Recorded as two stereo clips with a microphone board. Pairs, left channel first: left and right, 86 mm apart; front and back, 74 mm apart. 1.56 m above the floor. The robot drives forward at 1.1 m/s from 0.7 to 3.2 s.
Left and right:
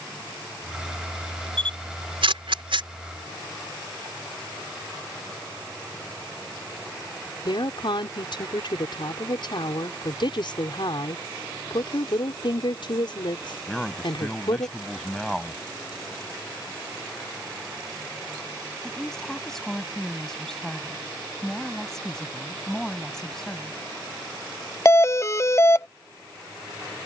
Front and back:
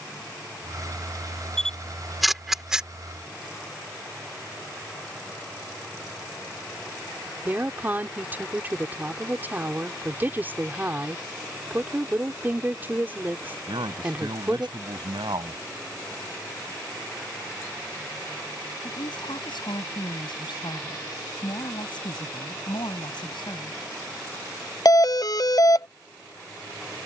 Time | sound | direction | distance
1.6 | a camera shutter | 80° right | ?
7.5 | a woman speaking | 115° left | ?
13.7 | a man speaking | 175° left | ?
18.8 | a woman speaking | 5° left | ?
24.9 | a doorbell | 35° left | ?